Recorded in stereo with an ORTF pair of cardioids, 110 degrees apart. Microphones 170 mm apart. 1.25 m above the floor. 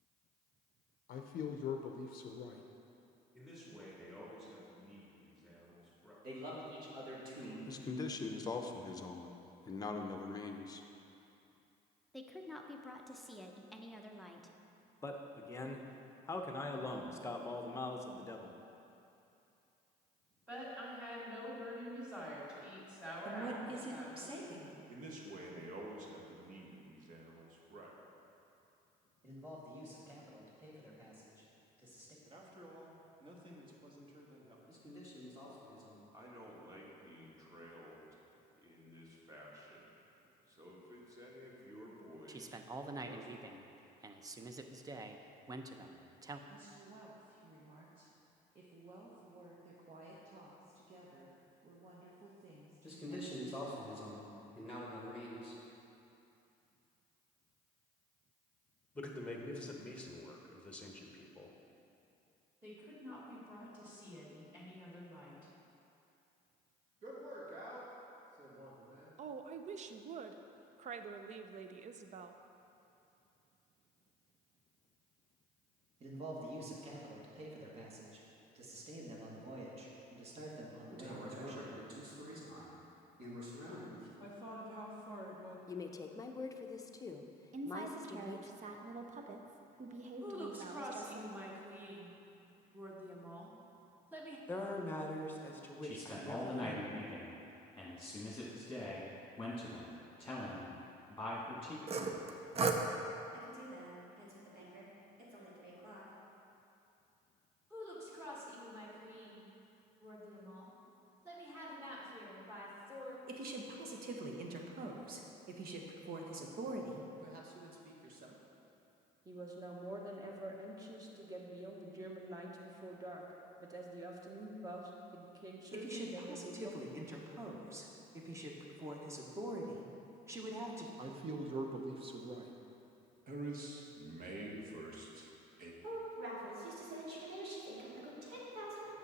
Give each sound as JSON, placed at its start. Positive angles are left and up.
{"t": 1.1, "sound": "a man speaking", "azimuth_deg": 60, "distance_m": 0.6}
{"t": 3.3, "sound": "a man speaking", "azimuth_deg": 0, "distance_m": 2.5}
{"t": 6.2, "sound": "a man speaking", "azimuth_deg": -60, "distance_m": 2.5}
{"t": 7.7, "sound": "a man speaking", "azimuth_deg": 25, "distance_m": 0.7}
{"t": 12.1, "sound": "a woman speaking", "azimuth_deg": 0, "distance_m": 0.7}
{"t": 15.0, "sound": "a man speaking", "azimuth_deg": 15, "distance_m": 0.7}
{"t": 20.5, "sound": "a woman speaking", "azimuth_deg": -5, "distance_m": 2.5}
{"t": 23.2, "sound": "a woman speaking", "azimuth_deg": -35, "distance_m": 1.6}
{"t": 24.9, "sound": "a man speaking", "azimuth_deg": -50, "distance_m": 1.4}
{"t": 29.2, "sound": "a man speaking", "azimuth_deg": -15, "distance_m": 2.5}
{"t": 32.2, "sound": "a man speaking", "azimuth_deg": -30, "distance_m": 1.5}
{"t": 34.7, "sound": "a man speaking", "azimuth_deg": -25, "distance_m": 1.8}
{"t": 36.1, "sound": "a man speaking", "azimuth_deg": -20, "distance_m": 1.6}
{"t": 42.3, "sound": "a man speaking", "azimuth_deg": -20, "distance_m": 0.6}
{"t": 46.5, "sound": "a woman speaking", "azimuth_deg": -30, "distance_m": 1.1}
{"t": 49.6, "sound": "a woman speaking", "azimuth_deg": -40, "distance_m": 1.2}
{"t": 52.8, "sound": "a man speaking", "azimuth_deg": -5, "distance_m": 1.6}
{"t": 59.0, "sound": "a man speaking", "azimuth_deg": 5, "distance_m": 1.0}
{"t": 62.6, "sound": "a woman speaking", "azimuth_deg": -10, "distance_m": 2.0}
{"t": 67.0, "sound": "a man speaking", "azimuth_deg": -50, "distance_m": 1.9}
{"t": 69.2, "sound": "a woman speaking", "azimuth_deg": -45, "distance_m": 0.5}
{"t": 76.0, "sound": "a man speaking", "azimuth_deg": -40, "distance_m": 1.5}
{"t": 80.9, "sound": "a man speaking", "azimuth_deg": -65, "distance_m": 2.5}
{"t": 84.2, "sound": "a woman speaking", "azimuth_deg": -25, "distance_m": 1.1}
{"t": 85.7, "sound": "a woman speaking", "azimuth_deg": 20, "distance_m": 0.6}
{"t": 87.5, "sound": "a woman speaking", "azimuth_deg": -45, "distance_m": 0.9}
{"t": 90.2, "sound": "a woman speaking", "azimuth_deg": -10, "distance_m": 1.2}
{"t": 94.5, "sound": "a woman speaking", "azimuth_deg": 10, "distance_m": 1.0}
{"t": 95.8, "sound": "a man speaking", "azimuth_deg": 15, "distance_m": 1.4}
{"t": 101.9, "sound": "sawing", "azimuth_deg": -35, "distance_m": 0.6}
{"t": 103.3, "sound": "a woman speaking", "azimuth_deg": -65, "distance_m": 2.5}
{"t": 107.7, "sound": "a woman speaking", "azimuth_deg": -15, "distance_m": 2.0}
{"t": 113.3, "sound": "a woman speaking", "azimuth_deg": -60, "distance_m": 1.1}
{"t": 117.2, "sound": "a man speaking", "azimuth_deg": -60, "distance_m": 1.4}
{"t": 119.2, "sound": "a woman speaking", "azimuth_deg": -20, "distance_m": 1.2}
{"t": 125.7, "sound": "a woman speaking", "azimuth_deg": -15, "distance_m": 1.2}
{"t": 131.0, "sound": "a man speaking", "azimuth_deg": -35, "distance_m": 0.9}
{"t": 133.3, "sound": "a man speaking", "azimuth_deg": -60, "distance_m": 1.4}
{"t": 135.8, "sound": "a woman speaking", "azimuth_deg": -70, "distance_m": 2.5}